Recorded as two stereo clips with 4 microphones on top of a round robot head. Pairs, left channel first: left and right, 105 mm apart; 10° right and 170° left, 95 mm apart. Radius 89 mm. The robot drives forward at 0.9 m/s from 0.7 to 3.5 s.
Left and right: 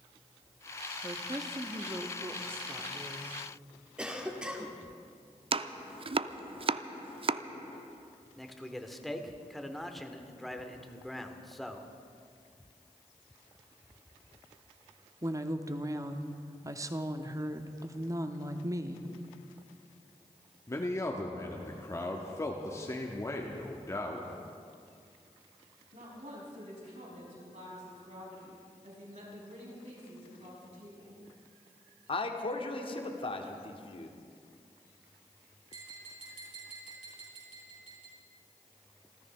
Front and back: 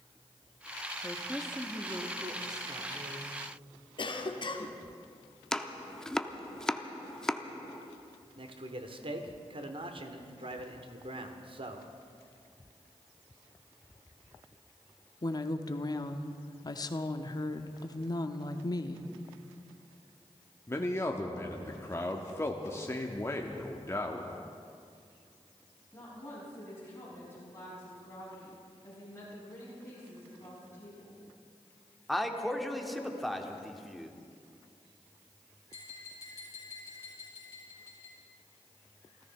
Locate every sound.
1.0 s a woman speaking: 70° right, 1.1 m; by 3.3 s 165° right, 2 m
4.0 s a cough: 10° right, 1.7 m
5.5 s chopping: 95° right, 0.6 m
8.4 s a man speaking: straight behind, 1.6 m
15.2 s a woman speaking: 40° right, 0.9 m
20.7 s a man speaking: 40° left, 1.2 m
25.9 s a woman speaking: 75° right, 6 m
32.1 s a man speaking: 80° left, 1.8 m
35.7 s tapping: 70° right, 6 m